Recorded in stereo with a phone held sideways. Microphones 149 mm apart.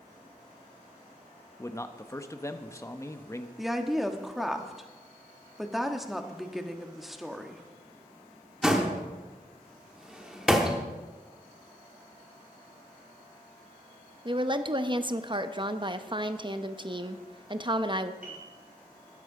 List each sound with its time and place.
1.6 s a man speaking: 20° left (ahead or behind), 0.8 m
3.6 s a woman speaking: centre (ahead or behind), 1.2 m
8.6 s a door slam: 5° right (ahead or behind), 1.4 m
14.2 s a woman speaking: 35° right (ahead or behind), 0.7 m
18.2 s a piano: 75° right (ahead or behind), 4 m